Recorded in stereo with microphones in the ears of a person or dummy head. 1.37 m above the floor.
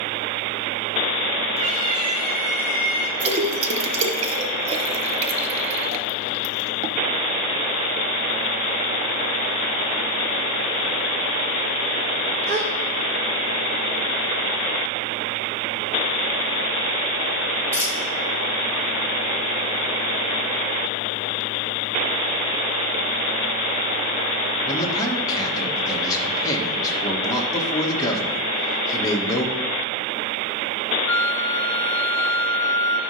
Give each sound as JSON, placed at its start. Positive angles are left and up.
{"t": 1.6, "sound": "a cat meowing", "side_deg": -30, "distance_m": 1.2}
{"t": 3.2, "sound": "a splash", "side_deg": -40, "distance_m": 0.8}
{"t": 12.5, "sound": "a gasp", "side_deg": -50, "distance_m": 2.0}
{"t": 17.7, "sound": "a dropped coin", "side_deg": -20, "distance_m": 4.0}
{"t": 24.6, "sound": "a man speaking", "side_deg": 15, "distance_m": 1.6}
{"t": 31.1, "sound": "a flute", "side_deg": 10, "distance_m": 0.6}